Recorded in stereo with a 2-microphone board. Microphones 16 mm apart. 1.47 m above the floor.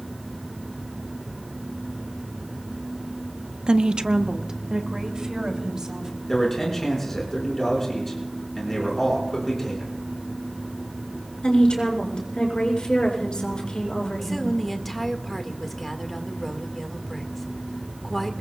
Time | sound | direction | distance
3.7 | a woman speaking | 55° right (ahead or behind) | 0.5 m
6.3 | a man speaking | 5° left (ahead or behind) | 5 m
11.4 | a woman speaking | 75° left (ahead or behind) | 6 m
14.2 | a woman speaking | centre (ahead or behind) | 1.6 m